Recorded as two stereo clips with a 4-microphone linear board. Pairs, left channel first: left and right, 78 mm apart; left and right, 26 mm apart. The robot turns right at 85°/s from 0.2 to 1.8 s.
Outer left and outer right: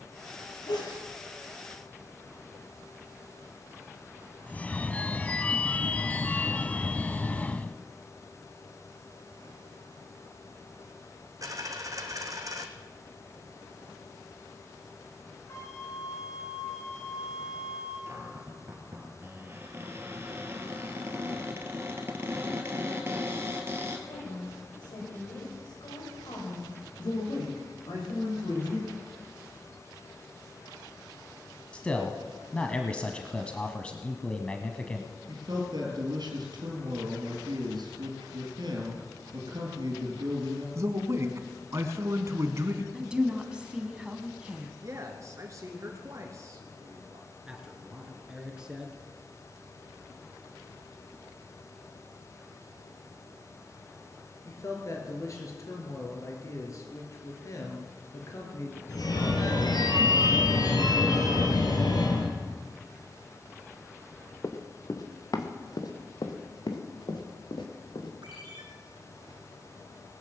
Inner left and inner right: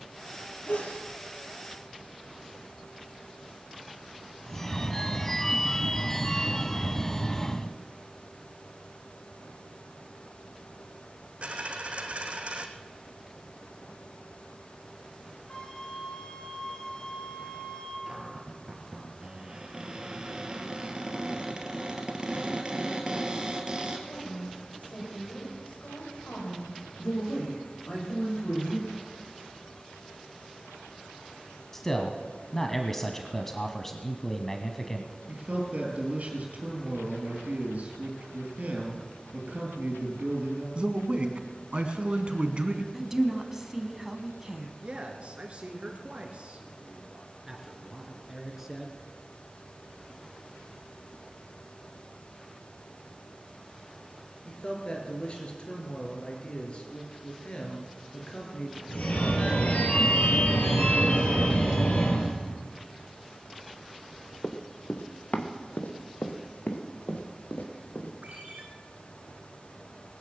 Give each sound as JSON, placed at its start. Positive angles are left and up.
{"t": 0.7, "sound": "a sneeze", "azimuth_deg": 60, "distance_m": 5.5}
{"t": 4.5, "sound": "a phone ringing", "side_deg": 20, "distance_m": 0.7}
{"t": 11.4, "sound": "a dropped coin", "side_deg": -50, "distance_m": 1.4}
{"t": 15.5, "sound": "a flute", "side_deg": 40, "distance_m": 4.0}
{"t": 18.1, "sound": "a cupboard door", "side_deg": -30, "distance_m": 2.0}
{"t": 24.1, "sound": "a woman speaking", "side_deg": 70, "distance_m": 9.5}
{"t": 27.0, "sound": "a man speaking", "side_deg": 80, "distance_m": 7.5}
{"t": 31.7, "sound": "a man speaking", "side_deg": 15, "distance_m": 1.1}
{"t": 35.3, "sound": "a man speaking", "side_deg": -65, "distance_m": 4.0}
{"t": 40.8, "sound": "a man speaking", "side_deg": -40, "distance_m": 1.6}
{"t": 42.9, "sound": "a woman speaking", "side_deg": -15, "distance_m": 1.4}
{"t": 44.8, "sound": "a man speaking", "side_deg": -40, "distance_m": 2.5}
{"t": 47.5, "sound": "a man speaking", "side_deg": -10, "distance_m": 2.5}
{"t": 54.5, "sound": "a man speaking", "side_deg": 40, "distance_m": 3.5}
{"t": 58.9, "sound": "a phone ringing", "side_deg": 55, "distance_m": 2.5}
{"t": 64.4, "sound": "running footsteps", "side_deg": 40, "distance_m": 1.6}
{"t": 68.2, "sound": "a ringtone", "side_deg": -75, "distance_m": 4.0}